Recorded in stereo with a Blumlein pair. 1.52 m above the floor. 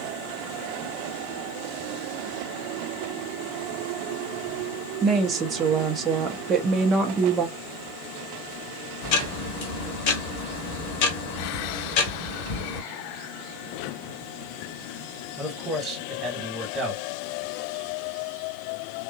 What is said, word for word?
Nay, said Sir Launcelot, it may not be long. But of course, it had to be worked out.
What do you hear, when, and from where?
5.0 s a woman speaking: 25° right, 0.7 m
9.0 s ticking: 45° left, 0.8 m
15.4 s a man speaking: 25° right, 1.4 m